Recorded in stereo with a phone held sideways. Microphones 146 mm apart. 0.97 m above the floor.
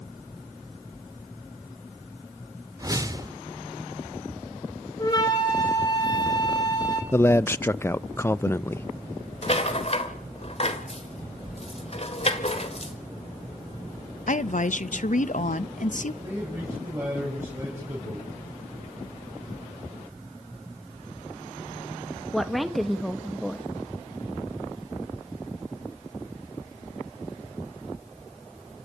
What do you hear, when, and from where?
2.8 s a whoosh: 25° right (ahead or behind), 0.7 m
5.0 s a flute: 30° left (ahead or behind), 3 m
7.1 s a man speaking: 15° left (ahead or behind), 0.5 m
9.4 s a rattle: 50° left (ahead or behind), 2 m
14.3 s a woman speaking: 65° left (ahead or behind), 0.8 m
16.2 s a man speaking: 20° right (ahead or behind), 6 m
22.3 s a woman speaking: centre (ahead or behind), 1.2 m